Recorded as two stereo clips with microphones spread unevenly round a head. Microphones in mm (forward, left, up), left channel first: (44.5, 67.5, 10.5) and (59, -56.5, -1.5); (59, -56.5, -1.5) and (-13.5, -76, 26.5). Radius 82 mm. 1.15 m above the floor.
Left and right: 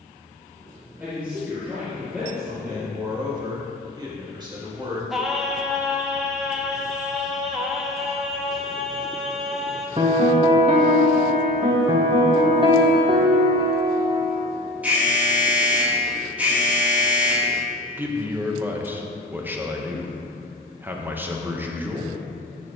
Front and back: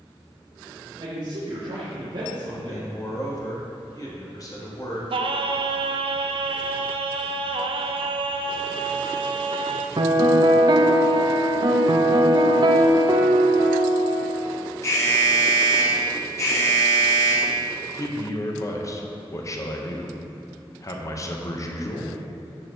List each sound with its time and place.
1.0 s a man speaking: 160° right, 3.5 m
2.5 s a man speaking: 30° right, 3.5 m
5.1 s singing: 165° right, 0.6 m
10.0 s a piano: 145° right, 0.7 m
14.8 s an alarm: 10° right, 2.5 m
18.0 s a man speaking: 10° right, 1.3 m